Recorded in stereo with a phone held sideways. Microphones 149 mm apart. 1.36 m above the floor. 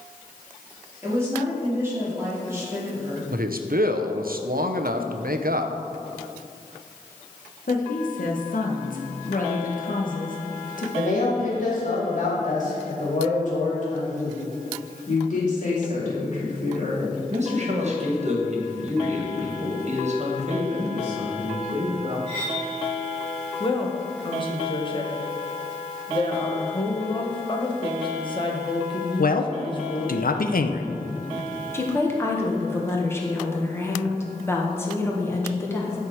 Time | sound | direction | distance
1.0 | a woman speaking | 15° right (ahead or behind) | 3 m
3.3 | a man speaking | 75° right (ahead or behind) | 0.6 m
7.7 | a woman speaking | 65° left (ahead or behind) | 1.2 m
10.9 | a man speaking | 55° left (ahead or behind) | 2.5 m
15.1 | a woman speaking | 55° left (ahead or behind) | 3 m
17.3 | a man speaking | 50° right (ahead or behind) | 1.6 m
20.7 | a man speaking | 30° right (ahead or behind) | 3.5 m
22.3 | cutlery clinking | 40° right (ahead or behind) | 3 m
23.6 | a woman speaking | 35° left (ahead or behind) | 1.2 m
29.2 | a man speaking | 70° left (ahead or behind) | 0.7 m
31.7 | a woman speaking | 15° left (ahead or behind) | 1.4 m